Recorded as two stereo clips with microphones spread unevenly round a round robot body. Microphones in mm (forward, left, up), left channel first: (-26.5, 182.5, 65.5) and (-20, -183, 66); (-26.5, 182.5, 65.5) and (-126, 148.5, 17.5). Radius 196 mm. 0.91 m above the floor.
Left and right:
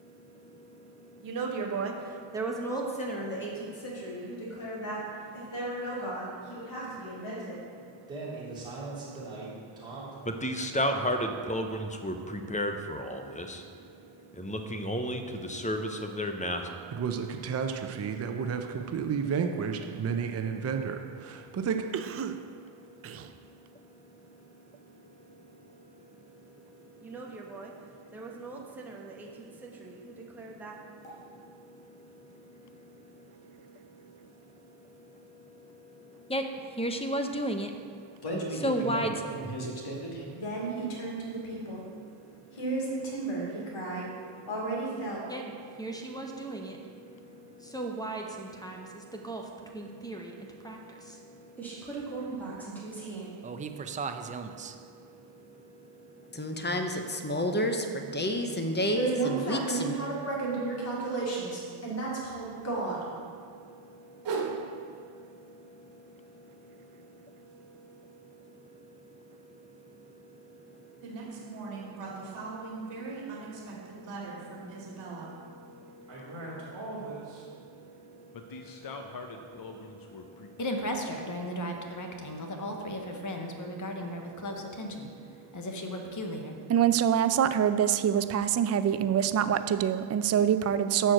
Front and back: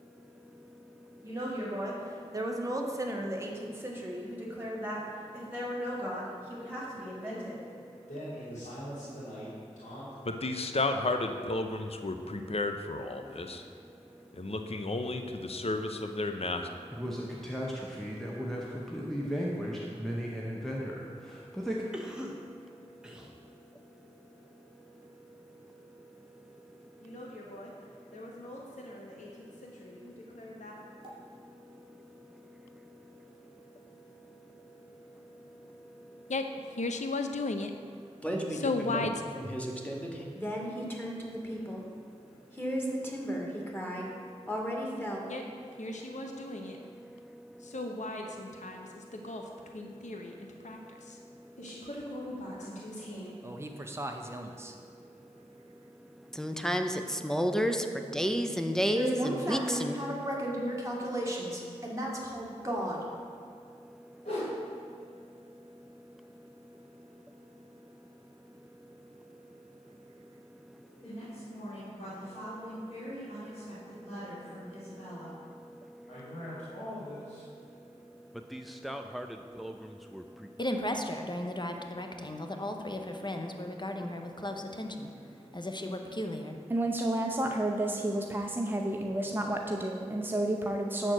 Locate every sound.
1.2 s a woman speaking: 110° right, 1.6 m; by 7.6 s 125° left, 6 m
8.1 s a man speaking: 10° right, 3 m
10.2 s a man speaking: 35° left, 0.6 m
16.9 s a man speaking: 105° right, 0.7 m
21.9 s a cough: 120° right, 0.7 m
27.0 s a woman speaking: 5° right, 1.0 m
31.0 s a pop: 150° left, 4 m
36.3 s a woman speaking: 20° left, 0.5 m
38.2 s a man speaking: 105° left, 2 m
40.4 s a woman speaking: 95° left, 2.5 m
45.3 s a woman speaking: 15° left, 0.9 m
51.6 s a woman speaking: 5° left, 2 m
53.4 s a man speaking: 155° right, 0.7 m
56.3 s a woman speaking: 135° left, 0.9 m
59.0 s a woman speaking: 140° left, 2.5 m
64.2 s a whoosh: 45° right, 1.9 m
71.0 s a woman speaking: 45° right, 2.5 m
76.1 s a man speaking: 35° right, 4 m
78.3 s a man speaking: 120° left, 0.6 m
80.6 s a woman speaking: 80° left, 1.1 m
86.7 s a woman speaking: 130° right, 0.6 m